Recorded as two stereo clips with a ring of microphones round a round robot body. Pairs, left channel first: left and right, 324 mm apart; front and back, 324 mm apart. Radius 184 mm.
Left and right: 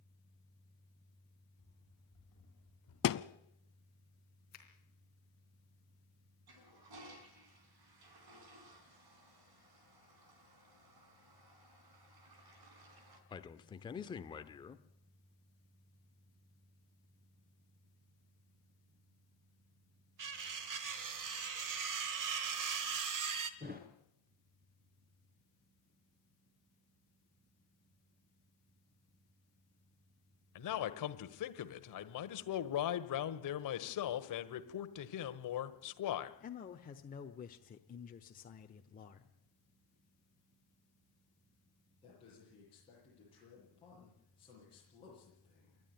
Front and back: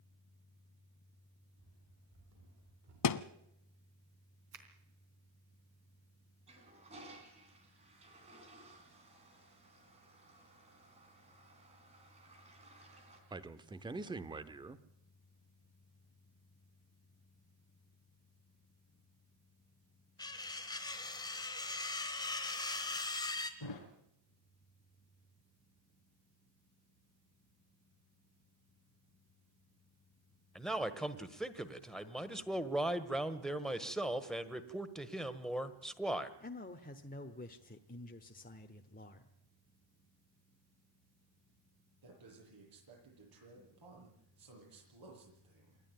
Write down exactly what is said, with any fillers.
I don't think anything, my dear. And now I come to think of it, I might as well ride round there myself and report to him or Squire. M O has no wish to injure society at large. That does if he expected to tread upon some explosive thing.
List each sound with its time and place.
1.6 s running footsteps: 140° left, 9.5 m; by 2.9 s 145° left, 9.5 m
3.0 s a thud: 40° left, 0.8 m
4.5 s a finger snap: 155° left, 3.5 m
6.5 s a toilet flushing: 105° right, 3 m
13.3 s a man speaking: 135° left, 1.0 m
20.2 s cutlery clinking: 75° right, 1.2 m
23.6 s a thud: 25° right, 2.5 m
30.6 s a man speaking: 90° left, 1.6 m
36.4 s a man speaking: 45° left, 1.2 m
42.0 s a man speaking: 165° left, 10 m